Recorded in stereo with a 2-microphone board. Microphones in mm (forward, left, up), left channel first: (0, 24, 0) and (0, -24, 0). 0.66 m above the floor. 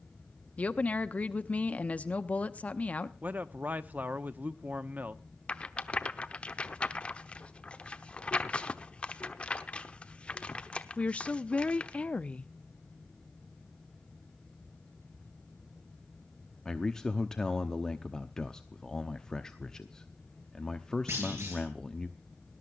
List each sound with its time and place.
0.6 s a woman speaking: 30° left (ahead or behind), 0.9 m
3.2 s a man speaking: 35° right (ahead or behind), 0.8 m
5.5 s a rattle: 25° left (ahead or behind), 0.9 m
11.0 s a woman speaking: 25° left (ahead or behind), 0.5 m
16.6 s a man speaking: 15° left (ahead or behind), 0.8 m
21.1 s a clunk: 75° right (ahead or behind), 9.5 m